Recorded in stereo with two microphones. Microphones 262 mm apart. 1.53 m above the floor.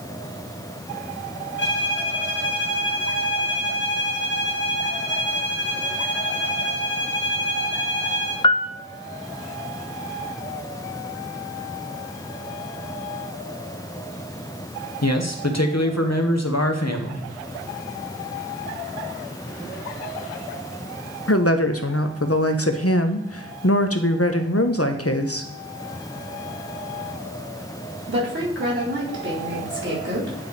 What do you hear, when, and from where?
1.6 s a violin: 45° left (ahead or behind), 2.0 m
8.4 s a piano: 20° left (ahead or behind), 0.6 m
15.0 s a man speaking: 75° left (ahead or behind), 1.2 m
21.3 s a woman speaking: 60° left (ahead or behind), 0.8 m
28.1 s a woman speaking: 45° right (ahead or behind), 3.5 m